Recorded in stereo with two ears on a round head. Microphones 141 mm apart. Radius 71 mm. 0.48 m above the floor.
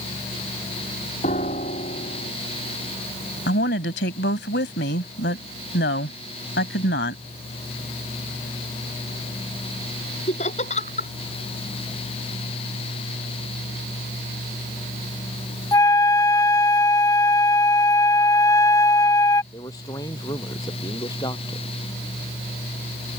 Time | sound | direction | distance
1.2 | a piano | 40° left (ahead or behind) | ?
3.5 | a woman speaking | 75° left (ahead or behind) | ?
10.3 | laughter | 40° left (ahead or behind) | ?
15.7 | a flute | 25° left (ahead or behind) | ?
19.5 | a man speaking | 20° left (ahead or behind) | ?